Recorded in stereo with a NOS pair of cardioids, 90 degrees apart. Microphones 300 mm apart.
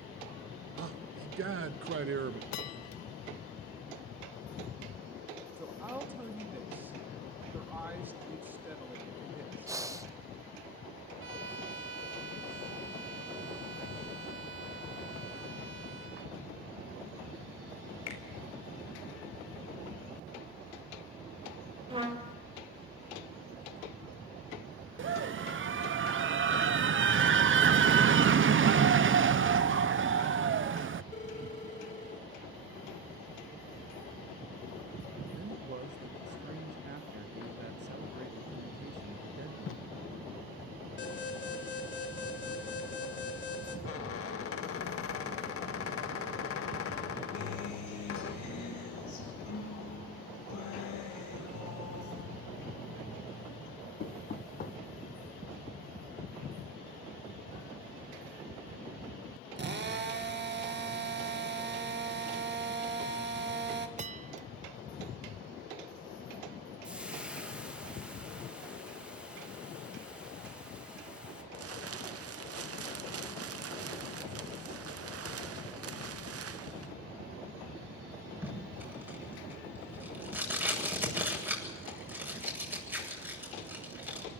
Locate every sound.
0.8 s a man speaking: 50° right, 1.8 m; by 2.4 s 45° right, 1.0 m
2.5 s a bell: 60° left, 0.6 m
5.6 s a woman speaking: 5° right, 2.5 m
9.7 s breathing: 10° right, 0.9 m
11.2 s a violin: 45° right, 2.5 m
18.1 s a finger snap: 60° left, 4 m
21.9 s a trumpet: 15° right, 2 m
25.0 s a scream: 40° right, 0.8 m
31.1 s a phone ringing: 25° left, 1.8 m
35.3 s a man speaking: 35° right, 1.4 m
39.7 s tape being pulled: 45° left, 1.0 m
41.0 s an alarm: 40° left, 4 m
43.9 s a squeak: 50° left, 1.7 m
47.3 s a guitar: 65° left, 5 m
54.0 s knocking: 30° left, 0.7 m
59.6 s a drill: 35° right, 2 m
64.0 s a bell: 25° right, 0.5 m
66.8 s frying: 5° right, 1.8 m
71.5 s crumpling: 50° right, 0.9 m
78.4 s tape being pulled: 5° right, 8.5 m